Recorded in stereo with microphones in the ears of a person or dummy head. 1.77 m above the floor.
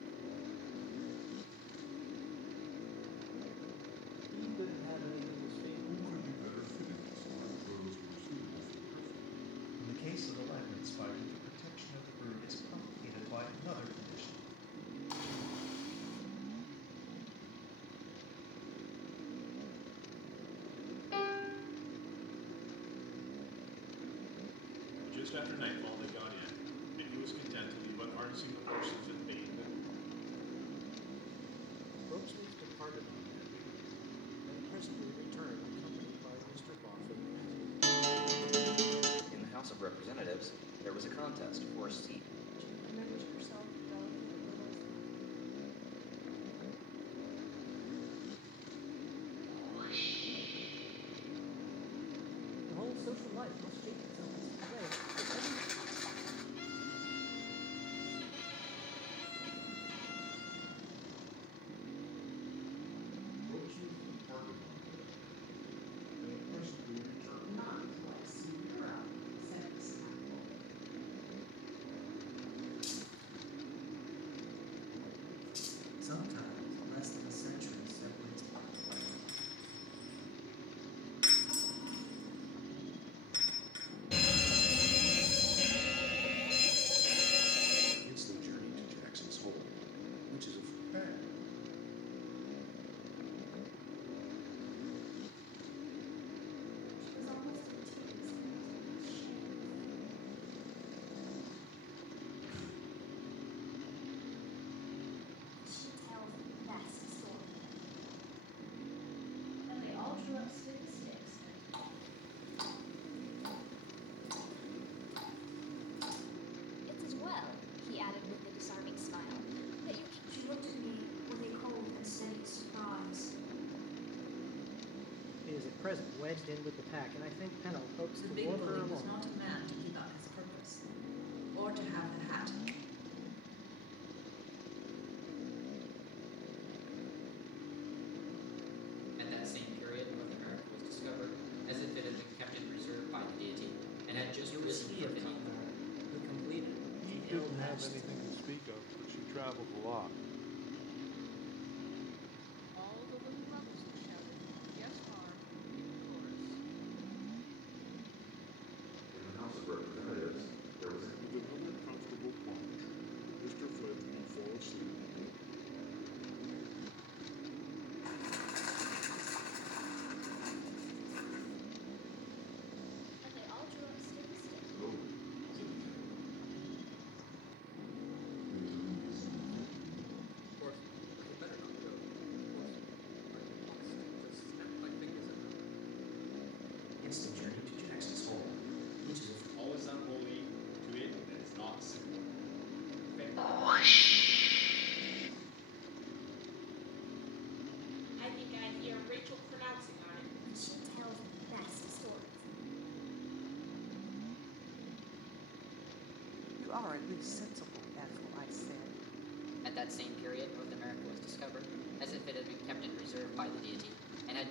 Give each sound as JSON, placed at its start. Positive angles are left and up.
{"t": 4.3, "sound": "a man speaking", "side_deg": -15, "distance_m": 1.7}
{"t": 5.9, "sound": "a man speaking", "side_deg": -65, "distance_m": 4.0}
{"t": 9.8, "sound": "a man speaking", "side_deg": 35, "distance_m": 1.6}
{"t": 15.1, "sound": "a splash", "side_deg": 5, "distance_m": 5.0}
{"t": 21.1, "sound": "a piano", "side_deg": 20, "distance_m": 2.5}
{"t": 25.1, "sound": "a man speaking", "side_deg": -40, "distance_m": 3.0}
{"t": 28.7, "sound": "a clunk", "side_deg": -20, "distance_m": 2.0}
{"t": 32.1, "sound": "a man speaking", "side_deg": -30, "distance_m": 2.0}
{"t": 37.8, "sound": "a guitar", "side_deg": -50, "distance_m": 0.8}
{"t": 39.3, "sound": "a man speaking", "side_deg": 0, "distance_m": 2.5}
{"t": 42.6, "sound": "a woman speaking", "side_deg": -20, "distance_m": 3.5}
{"t": 49.5, "sound": "a whoosh", "side_deg": -45, "distance_m": 2.5}
{"t": 52.7, "sound": "a man speaking", "side_deg": -20, "distance_m": 0.8}
{"t": 54.6, "sound": "crushing", "side_deg": -5, "distance_m": 1.0}
{"t": 56.5, "sound": "a violin", "side_deg": 0, "distance_m": 2.5}
{"t": 63.5, "sound": "a man speaking", "side_deg": -15, "distance_m": 5.0}
{"t": 67.5, "sound": "a woman speaking", "side_deg": -45, "distance_m": 3.5}
{"t": 72.8, "sound": "crumpling", "side_deg": -5, "distance_m": 4.0}
{"t": 76.0, "sound": "a man speaking", "side_deg": -85, "distance_m": 4.5}
{"t": 78.5, "sound": "a doorbell", "side_deg": -15, "distance_m": 1.9}
{"t": 84.1, "sound": "a fire alarm", "side_deg": -5, "distance_m": 2.5}
{"t": 88.0, "sound": "a man speaking", "side_deg": -65, "distance_m": 1.0}
{"t": 90.8, "sound": "a man speaking", "side_deg": -50, "distance_m": 1.9}
{"t": 97.0, "sound": "a woman speaking", "side_deg": -70, "distance_m": 8.0}
{"t": 102.4, "sound": "breathing", "side_deg": -5, "distance_m": 5.5}
{"t": 105.6, "sound": "a woman speaking", "side_deg": -15, "distance_m": 3.5}
{"t": 109.7, "sound": "a woman speaking", "side_deg": -40, "distance_m": 9.0}
{"t": 111.7, "sound": "a running tap", "side_deg": -80, "distance_m": 3.5}
{"t": 116.9, "sound": "a woman speaking", "side_deg": 25, "distance_m": 1.1}
{"t": 120.3, "sound": "a woman speaking", "side_deg": -30, "distance_m": 5.0}
{"t": 125.5, "sound": "a man speaking", "side_deg": 0, "distance_m": 0.6}
{"t": 128.2, "sound": "a woman speaking", "side_deg": -70, "distance_m": 3.0}
{"t": 132.7, "sound": "a finger snap", "side_deg": -50, "distance_m": 0.7}
{"t": 139.2, "sound": "a man speaking", "side_deg": -50, "distance_m": 5.5}
{"t": 144.5, "sound": "a man speaking", "side_deg": -60, "distance_m": 2.5}
{"t": 147.0, "sound": "a man speaking", "side_deg": -20, "distance_m": 0.6}
{"t": 152.8, "sound": "a woman speaking", "side_deg": -40, "distance_m": 0.7}
{"t": 159.1, "sound": "a man speaking", "side_deg": -20, "distance_m": 4.5}
{"t": 161.2, "sound": "a man speaking", "side_deg": 35, "distance_m": 0.9}
{"t": 168.0, "sound": "crushing", "side_deg": 55, "distance_m": 1.1}
{"t": 173.2, "sound": "a woman speaking", "side_deg": -35, "distance_m": 3.0}
{"t": 174.7, "sound": "a man speaking", "side_deg": -35, "distance_m": 8.5}
{"t": 178.5, "sound": "a man speaking", "side_deg": -35, "distance_m": 2.5}
{"t": 180.6, "sound": "a man speaking", "side_deg": 50, "distance_m": 1.1}
{"t": 187.0, "sound": "a man speaking", "side_deg": -65, "distance_m": 4.0}
{"t": 189.6, "sound": "a man speaking", "side_deg": -5, "distance_m": 3.5}
{"t": 193.4, "sound": "a whoosh", "side_deg": 65, "distance_m": 0.6}
{"t": 198.2, "sound": "a woman speaking", "side_deg": -50, "distance_m": 8.0}
{"t": 200.5, "sound": "a woman speaking", "side_deg": -50, "distance_m": 1.9}
{"t": 206.6, "sound": "a woman speaking", "side_deg": -10, "distance_m": 0.5}
{"t": 209.6, "sound": "a man speaking", "side_deg": -10, "distance_m": 2.5}